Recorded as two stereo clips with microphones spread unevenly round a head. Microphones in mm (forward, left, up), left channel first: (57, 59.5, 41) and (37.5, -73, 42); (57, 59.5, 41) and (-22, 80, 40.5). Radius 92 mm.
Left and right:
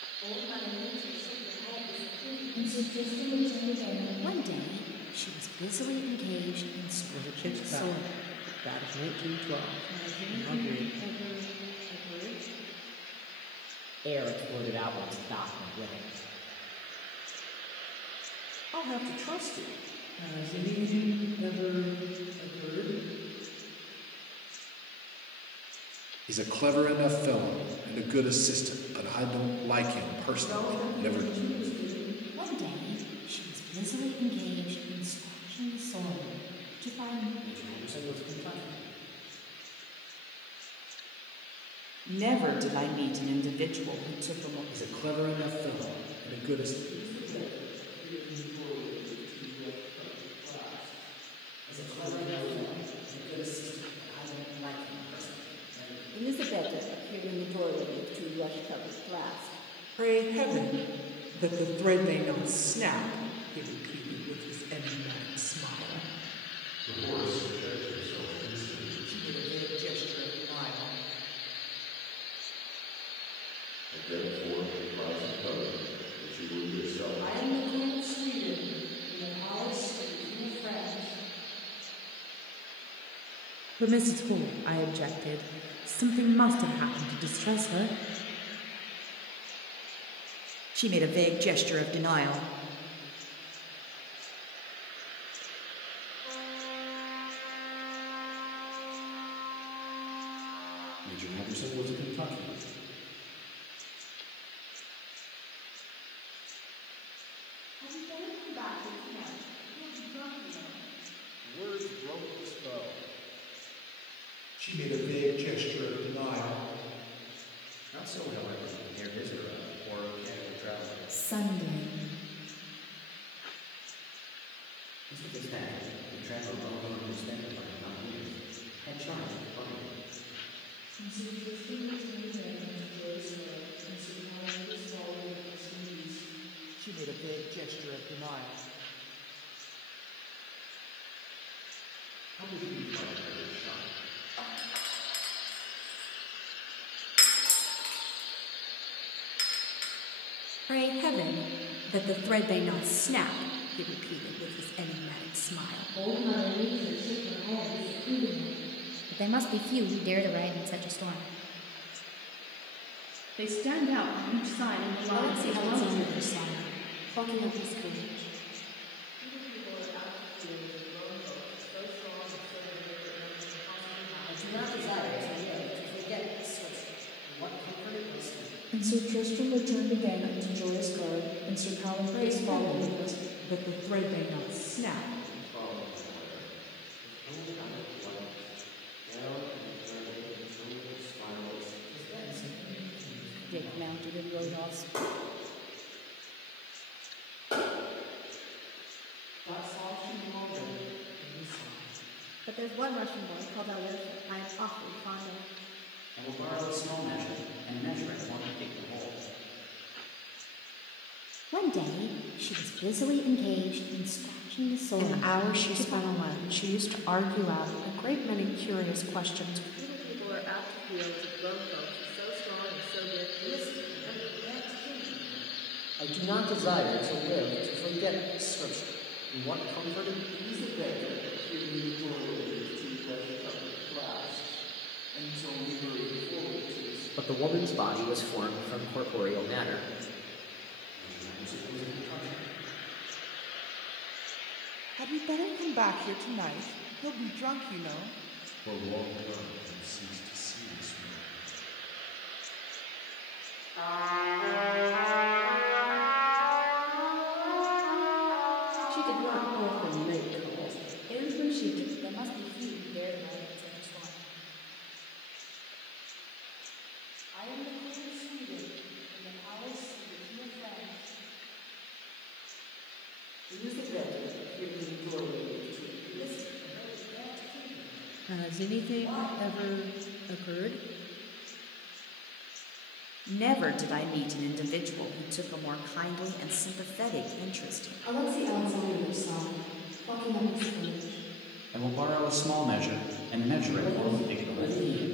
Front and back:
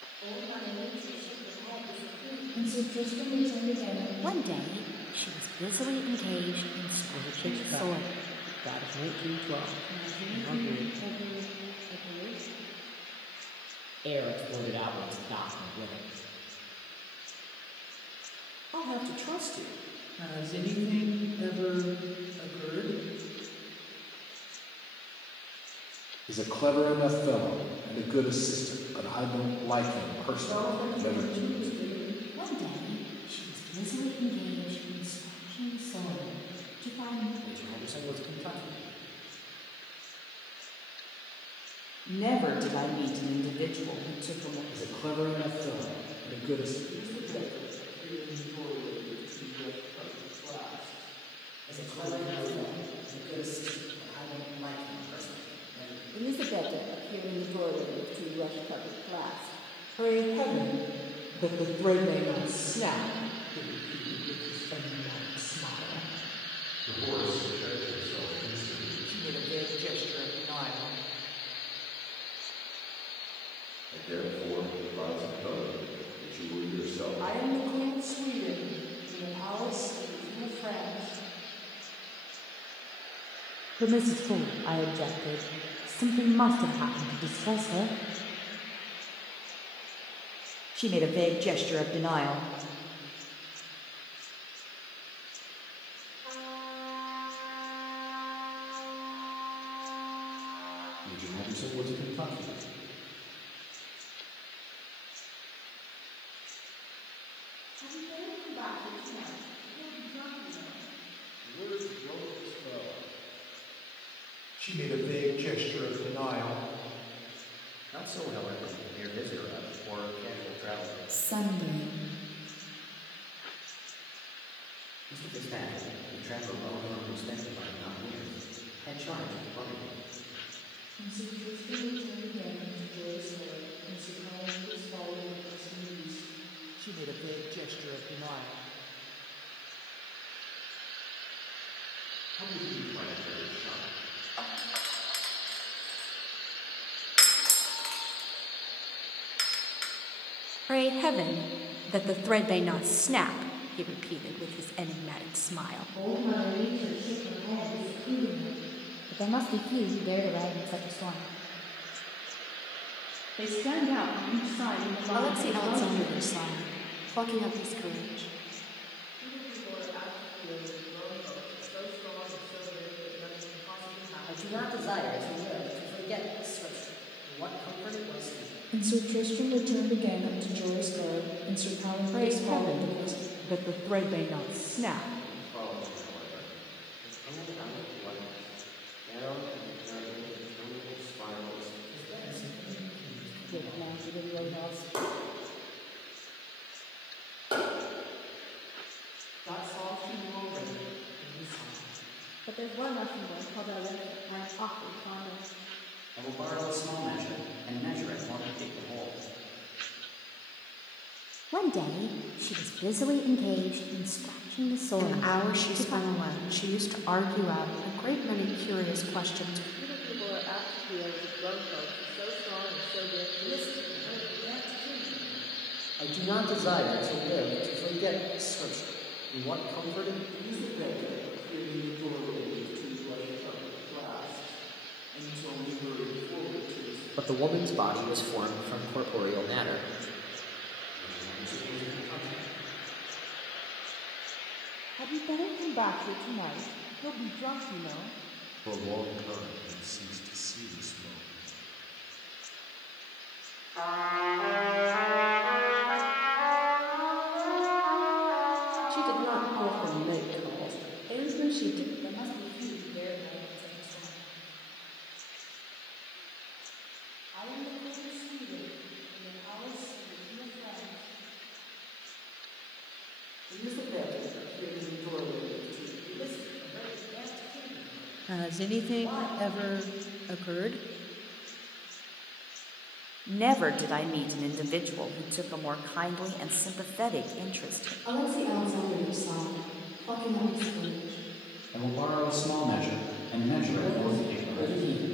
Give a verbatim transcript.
One day, she was busily engaged in scorching the soil. That is nineteen twelve. Air floated out when his bathroom winning. I'll have to trust you. Has anything ever occurred? He's a clever enough fellow and a good assistant, but I don't like him personally. Never. One day, she was busily engaged in scorching the soil to find with Kentucky. Never did I meet an individual who took him as a clever enough fellow and a good assistant. As a clever enough fellow and a good assistant, but I don't like him personally. Elizabeth appeared in the doorway with two rush-covered flasks. Pray heaven that the thread may not snap, he repeated with his enigmatic smile. The horse projected herself instantly. She made a vague gesture of denial. And therefore, rise and go, that you will yourself. I am the Queen of Sweden, in the palace of the King of France. But Missus Ford, I objected. Something must have happened to distress her. She made a vague gesture of denial. Eugene Henderson was a Kentucky. Have you been back to camp? Words broke the spell. She made a vague gesture of denial. Not so, however, near visitor or casual traveler. Sunday. This was his family. The traveler alone who spent the money on years had charge of the party. She made a vague gesture of denial. How did you find her shot? Pray heaven that the thread may not snap, he repeated with his enigmatic smile. Old Mother Nature shook her head disapprovingly. But there must be few who dare to ride in such a storm. They stand out on each side of the line. Alexei Alexandrovich sighed, plucking up his courage. I do not desire, as we know, to forget this switch. What comfort it was to me. And Sir Tristram returned again unto Joyous Gard, and Sir Palamedes followed with us, that the thread may not snap. Dick mounted in Roadhouse. That's all she knew already in his song. But there's one Russian boy called Alexei I am awfully fond of. I will borrow a small measure and measure it while I dig the hole. One day, she was busily engaged in scratching the soil. In the hours she spent alone, she used to argue out a great many curious questions. People are out to feel that grown folks are so strong and so good. Listen, I do not desire to live to forget Scripture. And what comforted these events appeared in the doorway of two rush-covered flasks until we hurried forward to this. But the woman's body was formed from corporeal matter. Have you better come back here tonight? He'll be drunk, you know. For a long time, he ceased to see this man. She did not often make calls. There is when she did. There must be few who dare know what's in the storm. I am the Queen of Sweden, in the palace of the King of France. Elizabeth appeared in the doorway to listen to her. Has anything ever occurred? Never did I meet an individual who took a more kindly and sympathetic interest in me. Alexei Alexandrovich sighed, plucking up his courage. I will borrow a small measure and measure it worth the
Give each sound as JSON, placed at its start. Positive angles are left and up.
{"t": 0.2, "sound": "a woman speaking", "azimuth_deg": 165, "distance_m": 4.0}
{"t": 2.5, "sound": "a woman speaking", "azimuth_deg": 70, "distance_m": 3.0}
{"t": 4.2, "sound": "a woman speaking", "azimuth_deg": 95, "distance_m": 0.7}
{"t": 7.0, "sound": "a man speaking", "azimuth_deg": -150, "distance_m": 0.6}
{"t": 9.9, "sound": "a woman speaking", "azimuth_deg": 175, "distance_m": 1.3}
{"t": 14.0, "sound": "a man speaking", "azimuth_deg": -165, "distance_m": 0.7}
{"t": 18.7, "sound": "a woman speaking", "azimuth_deg": -175, "distance_m": 0.9}
{"t": 20.2, "sound": "a woman speaking", "azimuth_deg": 75, "distance_m": 2.5}
{"t": 26.3, "sound": "a man speaking", "azimuth_deg": -80, "distance_m": 0.9}
{"t": 30.3, "sound": "a woman speaking", "azimuth_deg": 150, "distance_m": 3.0}
{"t": 32.4, "sound": "a woman speaking", "azimuth_deg": -55, "distance_m": 1.8}
{"t": 37.4, "sound": "a man speaking", "azimuth_deg": 130, "distance_m": 1.9}
{"t": 42.1, "sound": "a woman speaking", "azimuth_deg": -65, "distance_m": 1.2}
{"t": 44.7, "sound": "a man speaking", "azimuth_deg": -100, "distance_m": 1.0}
{"t": 46.8, "sound": "a woman speaking", "azimuth_deg": 70, "distance_m": 5.0}
{"t": 51.7, "sound": "a man speaking", "azimuth_deg": 115, "distance_m": 4.5}
{"t": 56.1, "sound": "a woman speaking", "azimuth_deg": -155, "distance_m": 0.9}
{"t": 60.0, "sound": "a woman speaking", "azimuth_deg": -75, "distance_m": 1.2}
{"t": 66.8, "sound": "a man speaking", "azimuth_deg": 110, "distance_m": 5.0}
{"t": 69.0, "sound": "a man speaking", "azimuth_deg": 95, "distance_m": 2.5}
{"t": 73.9, "sound": "a man speaking", "azimuth_deg": 90, "distance_m": 3.5}
{"t": 77.2, "sound": "a woman speaking", "azimuth_deg": 115, "distance_m": 2.5}
{"t": 83.8, "sound": "a woman speaking", "azimuth_deg": -125, "distance_m": 0.6}
{"t": 90.8, "sound": "a man speaking", "azimuth_deg": -110, "distance_m": 0.6}
{"t": 96.2, "sound": "a trumpet", "azimuth_deg": 175, "distance_m": 1.4}
{"t": 101.0, "sound": "a man speaking", "azimuth_deg": -140, "distance_m": 1.6}
{"t": 107.8, "sound": "a woman speaking", "azimuth_deg": 180, "distance_m": 4.5}
{"t": 111.4, "sound": "a man speaking", "azimuth_deg": -5, "distance_m": 1.6}
{"t": 114.6, "sound": "a man speaking", "azimuth_deg": 60, "distance_m": 5.0}
{"t": 117.9, "sound": "a man speaking", "azimuth_deg": 95, "distance_m": 2.5}
{"t": 121.1, "sound": "a woman speaking", "azimuth_deg": 160, "distance_m": 1.3}
{"t": 125.1, "sound": "a man speaking", "azimuth_deg": 75, "distance_m": 3.0}
{"t": 131.0, "sound": "a woman speaking", "azimuth_deg": 100, "distance_m": 3.0}
{"t": 136.8, "sound": "a man speaking", "azimuth_deg": -160, "distance_m": 0.8}
{"t": 142.3, "sound": "a man speaking", "azimuth_deg": 135, "distance_m": 2.0}
{"t": 144.4, "sound": "a doorbell", "azimuth_deg": 70, "distance_m": 1.7}
{"t": 150.7, "sound": "a woman speaking", "azimuth_deg": 85, "distance_m": 0.9}
{"t": 155.9, "sound": "a woman speaking", "azimuth_deg": -160, "distance_m": 2.0}
{"t": 159.1, "sound": "a woman speaking", "azimuth_deg": -80, "distance_m": 0.7}
{"t": 163.4, "sound": "a woman speaking", "azimuth_deg": -125, "distance_m": 0.8}
{"t": 165.1, "sound": "a woman speaking", "azimuth_deg": 70, "distance_m": 1.7}
{"t": 169.2, "sound": "a woman speaking", "azimuth_deg": 40, "distance_m": 2.5}
{"t": 174.3, "sound": "a man speaking", "azimuth_deg": 65, "distance_m": 2.5}
{"t": 178.7, "sound": "a woman speaking", "azimuth_deg": -170, "distance_m": 1.2}
{"t": 182.1, "sound": "a woman speaking", "azimuth_deg": 90, "distance_m": 0.8}
{"t": 185.2, "sound": "a man speaking", "azimuth_deg": 60, "distance_m": 4.0}
{"t": 191.9, "sound": "a man speaking", "azimuth_deg": 145, "distance_m": 4.0}
{"t": 193.5, "sound": "a woman speaking", "azimuth_deg": -65, "distance_m": 0.7}
{"t": 194.9, "sound": "chopping", "azimuth_deg": 145, "distance_m": 4.0}
{"t": 199.4, "sound": "a woman speaking", "azimuth_deg": 45, "distance_m": 4.0}
{"t": 202.5, "sound": "a woman speaking", "azimuth_deg": -70, "distance_m": 0.7}
{"t": 206.2, "sound": "a man speaking", "azimuth_deg": 110, "distance_m": 3.5}
{"t": 211.5, "sound": "a woman speaking", "azimuth_deg": 45, "distance_m": 0.6}
{"t": 215.0, "sound": "a woman speaking", "azimuth_deg": 25, "distance_m": 1.2}
{"t": 219.8, "sound": "a woman speaking", "azimuth_deg": -120, "distance_m": 1.0}
{"t": 223.4, "sound": "a man speaking", "azimuth_deg": 165, "distance_m": 2.5}
{"t": 226.0, "sound": "a man speaking", "azimuth_deg": 25, "distance_m": 1.8}
{"t": 230.3, "sound": "a woman speaking", "azimuth_deg": 160, "distance_m": 3.0}
{"t": 237.2, "sound": "a man speaking", "azimuth_deg": 145, "distance_m": 1.0}
{"t": 241.0, "sound": "a man speaking", "azimuth_deg": 85, "distance_m": 4.5}
{"t": 245.0, "sound": "a woman speaking", "azimuth_deg": -70, "distance_m": 0.5}
{"t": 248.7, "sound": "a man speaking", "azimuth_deg": 115, "distance_m": 1.4}
{"t": 253.8, "sound": "a trumpet", "azimuth_deg": 80, "distance_m": 3.0}
{"t": 258.9, "sound": "a woman speaking", "azimuth_deg": 140, "distance_m": 1.5}
{"t": 261.9, "sound": "a woman speaking", "azimuth_deg": -45, "distance_m": 1.7}
{"t": 267.3, "sound": "a woman speaking", "azimuth_deg": 170, "distance_m": 2.5}
{"t": 273.5, "sound": "a woman speaking", "azimuth_deg": 130, "distance_m": 3.0}
{"t": 276.1, "sound": "a man speaking", "azimuth_deg": 65, "distance_m": 3.5}
{"t": 278.3, "sound": "a woman speaking", "azimuth_deg": 75, "distance_m": 0.6}
{"t": 283.3, "sound": "a woman speaking", "azimuth_deg": 95, "distance_m": 0.9}
{"t": 288.1, "sound": "a woman speaking", "azimuth_deg": 130, "distance_m": 5.0}
{"t": 291.7, "sound": "a man speaking", "azimuth_deg": -60, "distance_m": 1.5}
{"t": 293.7, "sound": "a man speaking", "azimuth_deg": 110, "distance_m": 2.5}